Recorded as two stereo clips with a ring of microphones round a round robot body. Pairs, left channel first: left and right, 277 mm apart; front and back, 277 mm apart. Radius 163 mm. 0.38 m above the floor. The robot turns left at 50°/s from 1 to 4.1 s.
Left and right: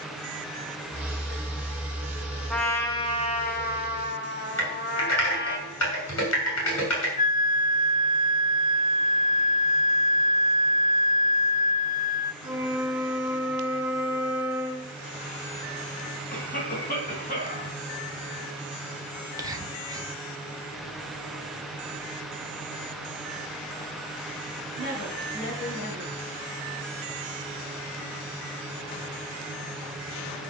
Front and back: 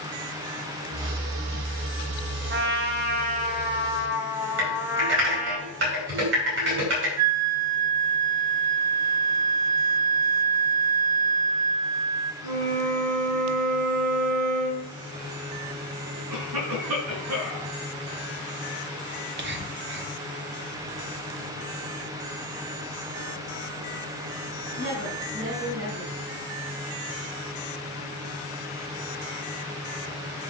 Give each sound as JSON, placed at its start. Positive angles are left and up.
{"t": 2.5, "sound": "a trumpet", "azimuth_deg": 180, "distance_m": 1.5}
{"t": 4.6, "sound": "typing on a keyboard", "azimuth_deg": 130, "distance_m": 5.0}
{"t": 7.2, "sound": "a flute", "azimuth_deg": 155, "distance_m": 0.7}
{"t": 12.4, "sound": "a flute", "azimuth_deg": -175, "distance_m": 3.0}
{"t": 16.3, "sound": "a cough", "azimuth_deg": 150, "distance_m": 4.5}
{"t": 19.2, "sound": "whispering", "azimuth_deg": -160, "distance_m": 1.5}
{"t": 24.8, "sound": "a woman speaking", "azimuth_deg": 135, "distance_m": 3.5}